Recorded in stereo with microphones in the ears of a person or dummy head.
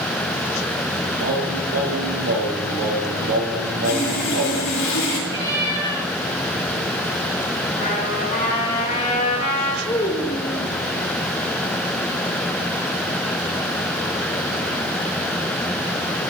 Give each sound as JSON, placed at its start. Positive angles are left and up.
{"t": 1.2, "sound": "singing", "side_deg": -75, "distance_m": 4.5}
{"t": 3.8, "sound": "sawing", "side_deg": 60, "distance_m": 4.5}
{"t": 5.3, "sound": "a cat meowing", "side_deg": -10, "distance_m": 1.8}
{"t": 7.8, "sound": "a trumpet", "side_deg": 40, "distance_m": 5.5}
{"t": 9.8, "sound": "a child speaking", "side_deg": 15, "distance_m": 1.2}